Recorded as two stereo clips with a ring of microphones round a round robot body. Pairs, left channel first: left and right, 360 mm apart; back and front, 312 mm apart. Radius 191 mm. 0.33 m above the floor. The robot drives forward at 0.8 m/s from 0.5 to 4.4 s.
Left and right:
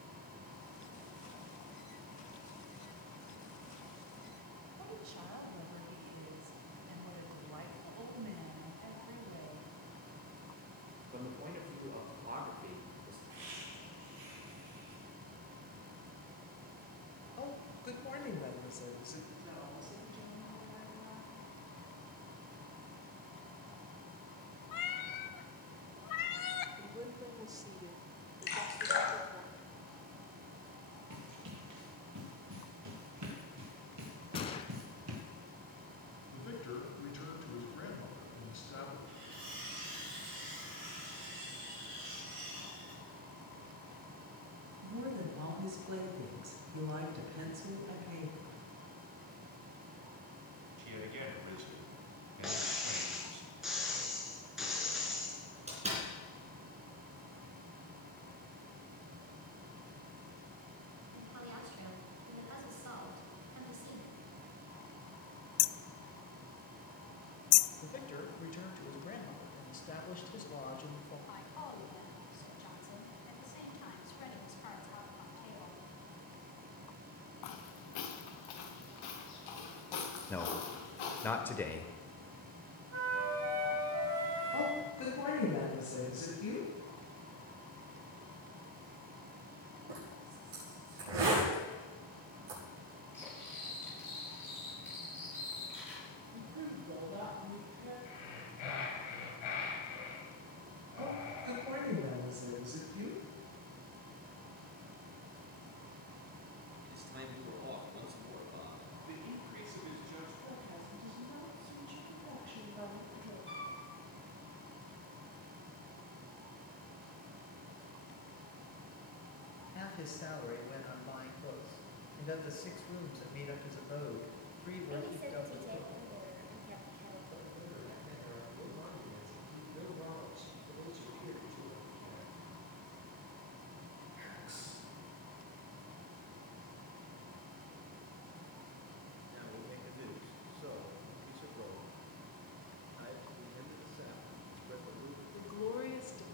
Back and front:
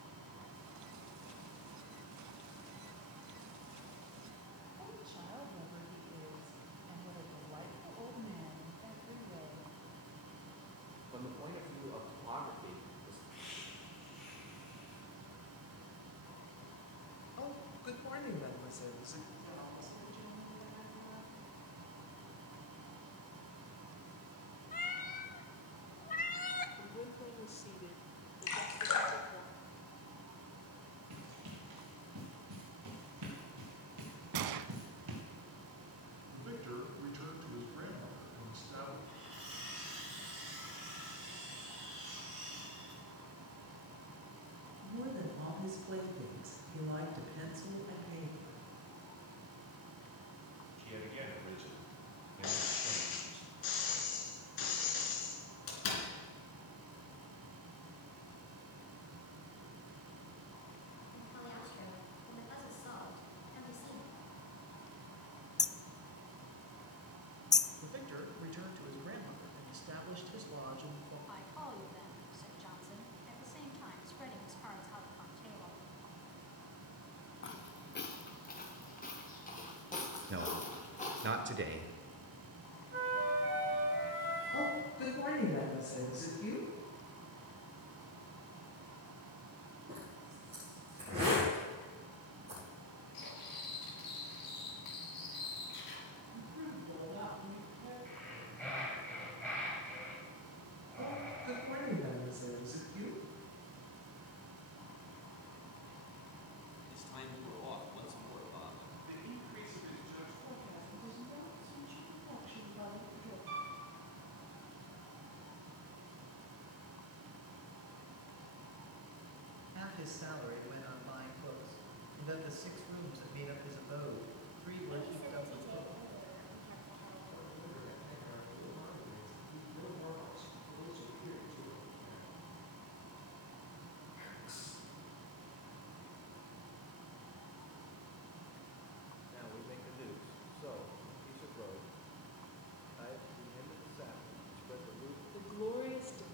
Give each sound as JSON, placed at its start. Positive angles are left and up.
{"t": 4.8, "sound": "a woman speaking", "azimuth_deg": -75, "distance_m": 1.7}
{"t": 11.1, "sound": "a man speaking", "azimuth_deg": -55, "distance_m": 1.6}
{"t": 13.3, "sound": "laughter", "azimuth_deg": -90, "distance_m": 3.5}
{"t": 17.4, "sound": "a woman speaking", "azimuth_deg": 150, "distance_m": 1.9}
{"t": 19.4, "sound": "a woman speaking", "azimuth_deg": -10, "distance_m": 3.0}
{"t": 24.7, "sound": "a cat meowing", "azimuth_deg": 120, "distance_m": 0.9}
{"t": 26.8, "sound": "a woman speaking", "azimuth_deg": -155, "distance_m": 1.2}
{"t": 28.4, "sound": "dripping", "azimuth_deg": 155, "distance_m": 2.5}
{"t": 31.1, "sound": "running footsteps", "azimuth_deg": -50, "distance_m": 5.0}
{"t": 34.4, "sound": "a gunshot", "azimuth_deg": 15, "distance_m": 0.6}
{"t": 36.3, "sound": "a man speaking", "azimuth_deg": 40, "distance_m": 2.5}
{"t": 39.1, "sound": "cutlery clinking", "azimuth_deg": -55, "distance_m": 5.5}
{"t": 44.8, "sound": "a woman speaking", "azimuth_deg": -50, "distance_m": 2.5}
{"t": 50.8, "sound": "a man speaking", "azimuth_deg": -70, "distance_m": 2.5}
{"t": 52.4, "sound": "breaking glass", "azimuth_deg": 180, "distance_m": 3.0}
{"t": 55.7, "sound": "a door slam", "azimuth_deg": -160, "distance_m": 3.0}
{"t": 61.1, "sound": "a woman speaking", "azimuth_deg": -125, "distance_m": 2.5}
{"t": 65.6, "sound": "hammering", "azimuth_deg": 100, "distance_m": 0.5}
{"t": 67.8, "sound": "a man speaking", "azimuth_deg": 30, "distance_m": 2.0}
{"t": 71.3, "sound": "a woman speaking", "azimuth_deg": 90, "distance_m": 3.0}
{"t": 77.4, "sound": "footsteps", "azimuth_deg": 125, "distance_m": 1.7}
{"t": 80.3, "sound": "a man speaking", "azimuth_deg": 10, "distance_m": 1.3}
{"t": 82.9, "sound": "a flute", "azimuth_deg": -50, "distance_m": 2.5}
{"t": 84.5, "sound": "a woman speaking", "azimuth_deg": 130, "distance_m": 3.0}
{"t": 89.9, "sound": "a zipper", "azimuth_deg": -75, "distance_m": 6.5}
{"t": 93.1, "sound": "cutlery clinking", "azimuth_deg": 175, "distance_m": 5.0}
{"t": 96.3, "sound": "a woman speaking", "azimuth_deg": -55, "distance_m": 5.5}
{"t": 98.0, "sound": "breathing", "azimuth_deg": 95, "distance_m": 5.0}
{"t": 101.0, "sound": "a woman speaking", "azimuth_deg": -55, "distance_m": 5.0}
{"t": 106.8, "sound": "a man speaking", "azimuth_deg": -155, "distance_m": 2.0}
{"t": 109.0, "sound": "a man speaking", "azimuth_deg": -55, "distance_m": 5.5}
{"t": 110.4, "sound": "a woman speaking", "azimuth_deg": -70, "distance_m": 5.0}
{"t": 113.5, "sound": "a flute", "azimuth_deg": -30, "distance_m": 4.0}
{"t": 119.8, "sound": "a man speaking", "azimuth_deg": 25, "distance_m": 1.9}
{"t": 124.9, "sound": "a woman speaking", "azimuth_deg": -30, "distance_m": 1.9}
{"t": 127.3, "sound": "a man speaking", "azimuth_deg": -65, "distance_m": 5.5}
{"t": 134.2, "sound": "whispering", "azimuth_deg": -150, "distance_m": 4.0}
{"t": 139.3, "sound": "a man speaking", "azimuth_deg": -100, "distance_m": 1.6}
{"t": 145.3, "sound": "a woman speaking", "azimuth_deg": 115, "distance_m": 1.7}